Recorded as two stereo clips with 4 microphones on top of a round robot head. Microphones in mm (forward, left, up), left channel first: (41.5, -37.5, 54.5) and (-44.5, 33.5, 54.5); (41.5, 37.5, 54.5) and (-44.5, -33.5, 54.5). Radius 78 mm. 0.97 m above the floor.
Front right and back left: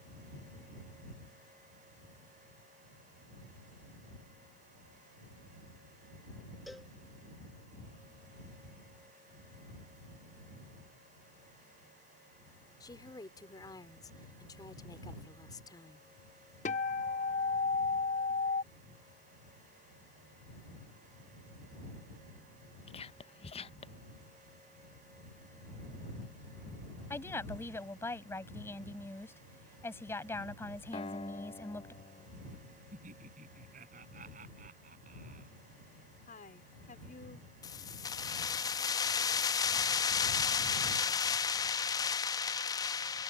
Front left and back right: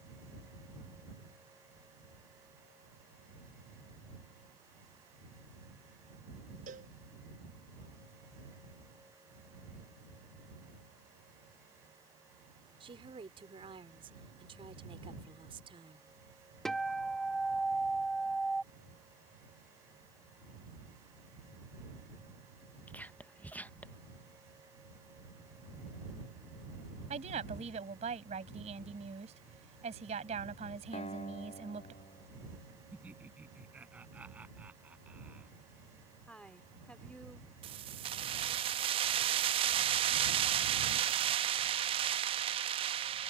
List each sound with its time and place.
6.7 s a cowbell: 130° right
12.8 s a woman speaking: 95° right
16.6 s a guitar: 50° right
22.9 s whispering: 35° right
27.1 s a woman speaking: 110° right
30.9 s a guitar: straight ahead
32.9 s laughter: 140° left
36.3 s a woman speaking: 45° right
37.6 s keys jangling: 100° right